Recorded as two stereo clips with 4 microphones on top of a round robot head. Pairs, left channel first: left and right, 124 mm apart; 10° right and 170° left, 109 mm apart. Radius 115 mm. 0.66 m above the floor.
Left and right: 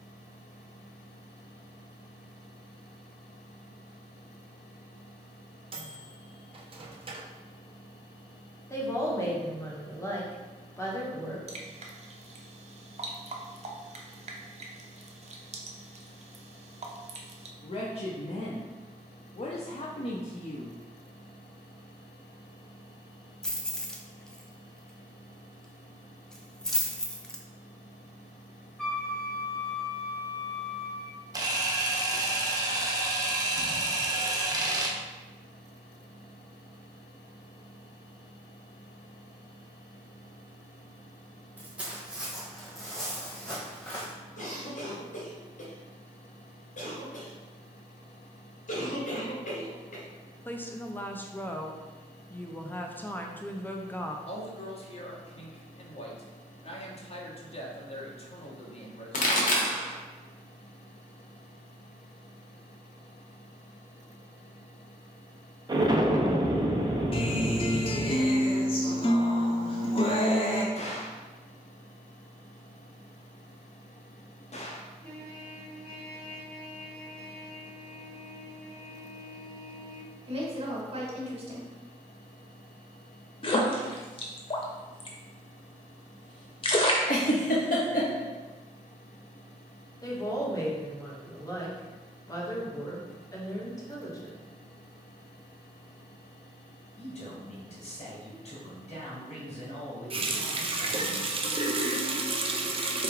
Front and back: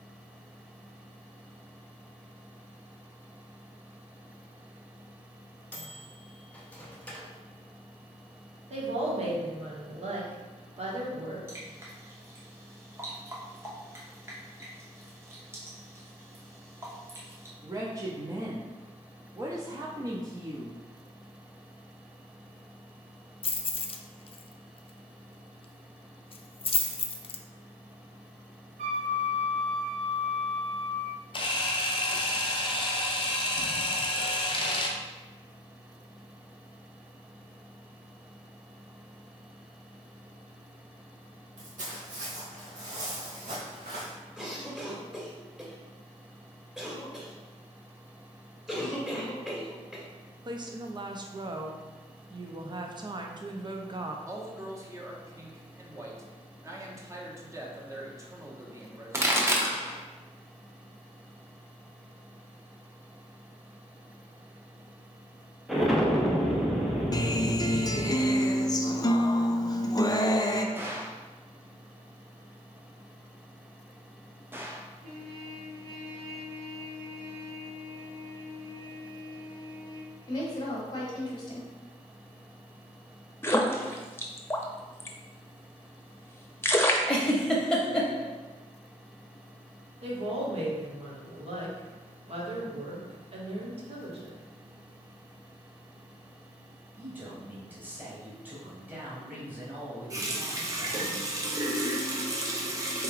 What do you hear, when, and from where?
5.7 s a microwave: 85° right, 0.9 m
8.7 s a woman speaking: 155° left, 1.6 m
11.5 s dripping: 120° right, 0.7 m
17.6 s a man speaking: 110° left, 0.8 m
23.4 s keys jangling: 5° left, 0.6 m
28.8 s a flute: 175° left, 0.6 m
31.3 s a camera shutter: 40° right, 0.8 m
41.6 s footsteps: 165° right, 1.0 m; by 44.1 s 170° left, 2 m
44.4 s a cough: 80° left, 1.9 m
50.5 s a woman speaking: 160° left, 0.6 m
54.2 s a man speaking: 110° left, 1.3 m
59.1 s a pop: 100° left, 1.1 m
65.7 s an explosion: 100° right, 0.9 m
67.1 s a guitar: 45° left, 0.5 m
70.8 s a gunshot: 100° left, 0.9 m
75.0 s a trumpet: 170° left, 2 m
80.3 s a woman speaking: 60° right, 1.3 m
83.4 s a splash: 55° left, 0.9 m
87.1 s a giggle: 70° left, 0.5 m
90.0 s a woman speaking: 150° left, 1.6 m
97.0 s a man speaking: 95° left, 2 m
100.1 s a running tap: 130° right, 0.7 m